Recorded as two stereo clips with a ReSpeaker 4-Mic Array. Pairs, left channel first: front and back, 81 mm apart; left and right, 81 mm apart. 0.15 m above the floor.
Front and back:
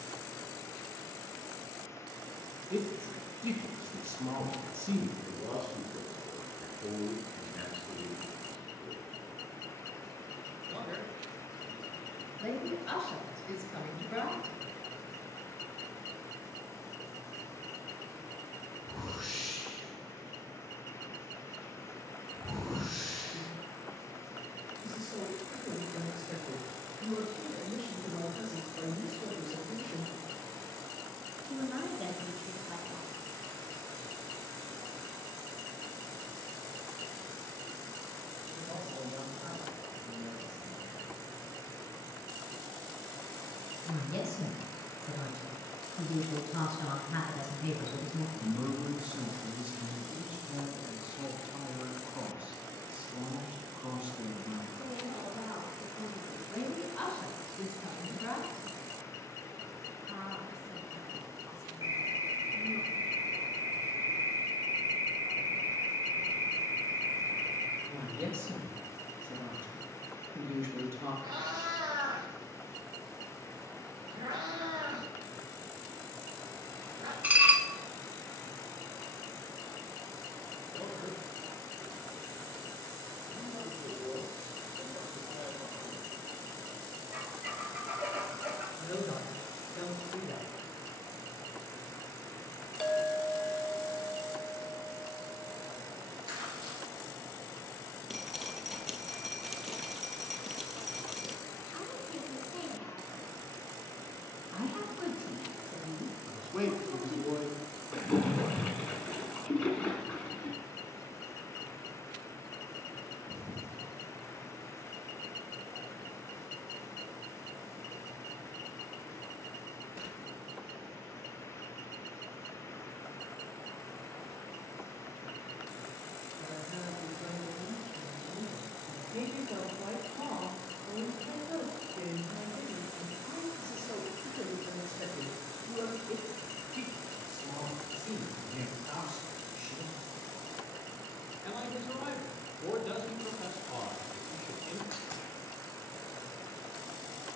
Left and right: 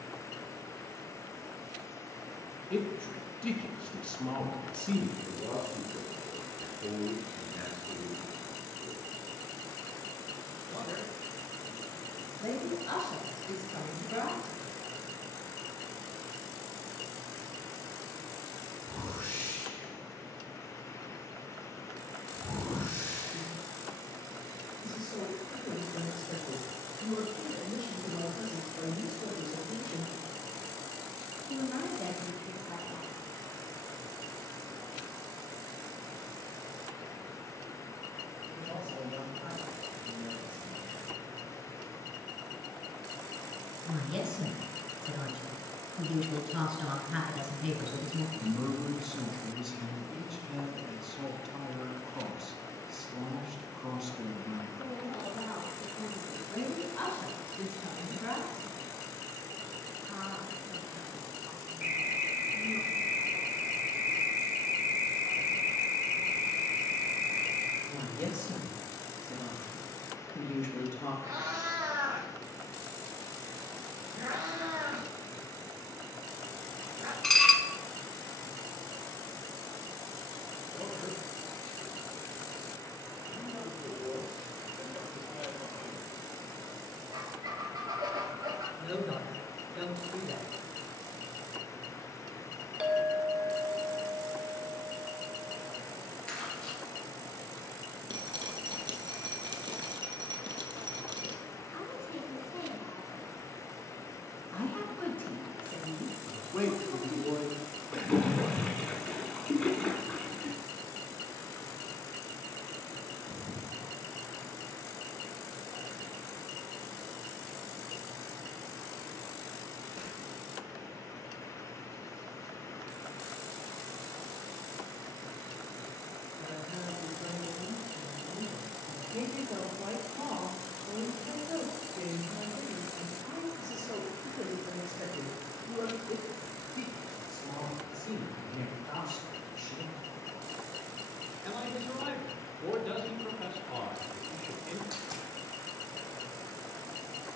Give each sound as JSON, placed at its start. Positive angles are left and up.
{"t": 2.7, "sound": "a man speaking", "azimuth_deg": 155, "distance_m": 1.3}
{"t": 5.2, "sound": "a man speaking", "azimuth_deg": 80, "distance_m": 1.7}
{"t": 10.7, "sound": "a man speaking", "azimuth_deg": 110, "distance_m": 1.5}
{"t": 12.4, "sound": "a woman speaking", "azimuth_deg": 75, "distance_m": 2.0}
{"t": 18.9, "sound": "a whoosh", "azimuth_deg": 90, "distance_m": 1.5}
{"t": 24.8, "sound": "a man speaking", "azimuth_deg": 95, "distance_m": 3.0}
{"t": 31.5, "sound": "a woman speaking", "azimuth_deg": 105, "distance_m": 1.6}
{"t": 38.5, "sound": "a man speaking", "azimuth_deg": 140, "distance_m": 2.5}
{"t": 43.9, "sound": "a woman speaking", "azimuth_deg": -35, "distance_m": 1.6}
{"t": 48.4, "sound": "a man speaking", "azimuth_deg": -165, "distance_m": 1.4}
{"t": 54.7, "sound": "a woman speaking", "azimuth_deg": 135, "distance_m": 1.9}
{"t": 56.5, "sound": "a woman speaking", "azimuth_deg": 60, "distance_m": 1.9}
{"t": 60.1, "sound": "a woman speaking", "azimuth_deg": 175, "distance_m": 1.9}
{"t": 61.8, "sound": "an alarm", "azimuth_deg": -165, "distance_m": 3.5}
{"t": 67.9, "sound": "a woman speaking", "azimuth_deg": 130, "distance_m": 1.7}
{"t": 71.2, "sound": "a cat meowing", "azimuth_deg": -140, "distance_m": 1.6}
{"t": 77.2, "sound": "dishes clattering", "azimuth_deg": 165, "distance_m": 0.7}
{"t": 80.7, "sound": "a man speaking", "azimuth_deg": -170, "distance_m": 2.5}
{"t": 87.1, "sound": "a squeak", "azimuth_deg": -115, "distance_m": 0.8}
{"t": 88.8, "sound": "a woman speaking", "azimuth_deg": -15, "distance_m": 1.1}
{"t": 92.8, "sound": "a clink", "azimuth_deg": -65, "distance_m": 0.6}
{"t": 96.3, "sound": "crumpling", "azimuth_deg": 165, "distance_m": 3.0}
{"t": 98.1, "sound": "dripping", "azimuth_deg": -95, "distance_m": 0.6}
{"t": 101.7, "sound": "a woman speaking", "azimuth_deg": 70, "distance_m": 1.3}
{"t": 104.5, "sound": "a woman speaking", "azimuth_deg": 130, "distance_m": 1.4}
{"t": 106.3, "sound": "a man speaking", "azimuth_deg": 95, "distance_m": 1.4}
{"t": 107.9, "sound": "a splash", "azimuth_deg": 50, "distance_m": 1.1}
{"t": 113.2, "sound": "a thud", "azimuth_deg": -160, "distance_m": 2.0}
{"t": 120.0, "sound": "snoring", "azimuth_deg": -125, "distance_m": 1.8}
{"t": 126.4, "sound": "a woman speaking", "azimuth_deg": -65, "distance_m": 2.0}
{"t": 129.1, "sound": "a woman speaking", "azimuth_deg": -135, "distance_m": 2.5}
{"t": 133.6, "sound": "a man speaking", "azimuth_deg": -130, "distance_m": 2.0}
{"t": 136.1, "sound": "a man speaking", "azimuth_deg": 105, "distance_m": 3.0}
{"t": 141.4, "sound": "a man speaking", "azimuth_deg": 40, "distance_m": 1.1}
{"t": 144.9, "sound": "a dropped coin", "azimuth_deg": -65, "distance_m": 1.6}